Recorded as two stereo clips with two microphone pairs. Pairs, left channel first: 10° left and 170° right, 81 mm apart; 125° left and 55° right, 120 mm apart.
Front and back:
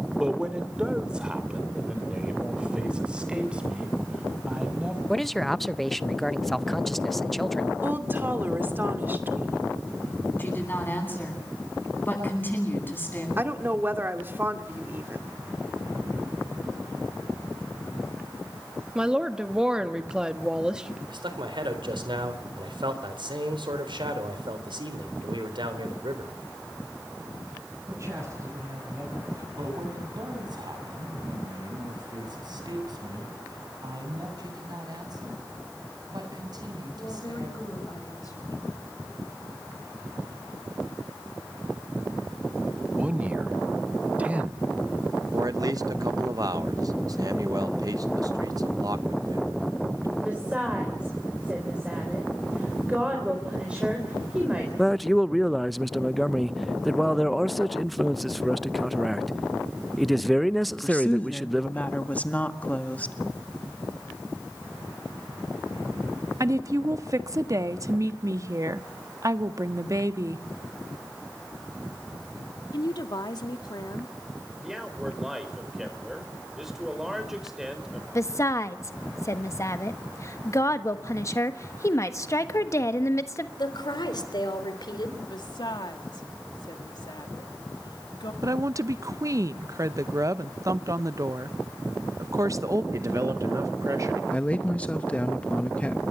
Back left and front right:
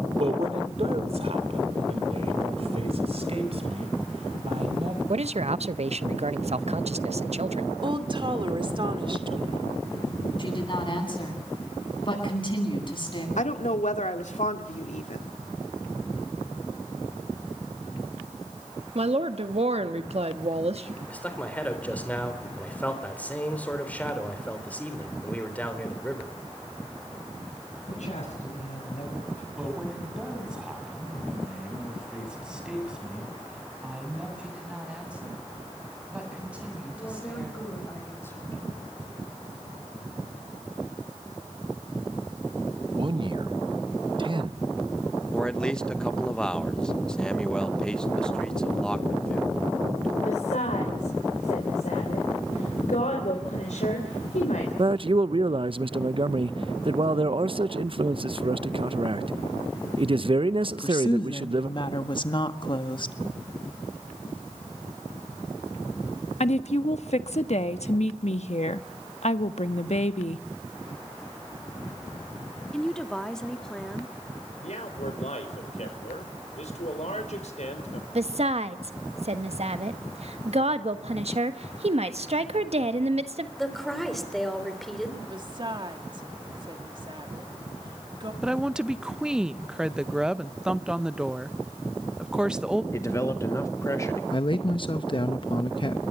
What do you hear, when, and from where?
0.2 s a man speaking: 90° right, 2 m
5.1 s a man speaking: 75° right, 0.6 m
7.8 s a woman speaking: 100° right, 2.5 m
10.4 s a woman speaking: 80° left, 10 m
13.4 s a woman speaking: 130° left, 2 m
18.9 s a woman speaking: 85° right, 1.3 m
21.1 s a man speaking: 160° right, 4 m
27.9 s a man speaking: 140° left, 8 m
29.6 s a man speaking: 140° right, 6.5 m
34.4 s a woman speaking: 135° right, 7.5 m
36.9 s a woman speaking: 55° left, 6 m
43.0 s a man speaking: 95° right, 1.0 m
45.3 s a man speaking: 155° right, 1.0 m
50.2 s a woman speaking: 115° left, 3.5 m
54.8 s a man speaking: 75° right, 0.6 m
60.7 s a woman speaking: 80° left, 1.7 m
66.4 s a woman speaking: 145° left, 1.2 m
72.7 s a woman speaking: 40° left, 1.4 m
74.6 s a man speaking: 105° left, 4.5 m
78.2 s a woman speaking: 35° right, 1.4 m
83.6 s a woman speaking: 35° left, 3.5 m
85.3 s a woman speaking: 5° right, 2.5 m
88.4 s a woman speaking: 140° right, 0.7 m
92.9 s a man speaking: 175° left, 0.9 m
94.3 s a man speaking: 80° left, 0.6 m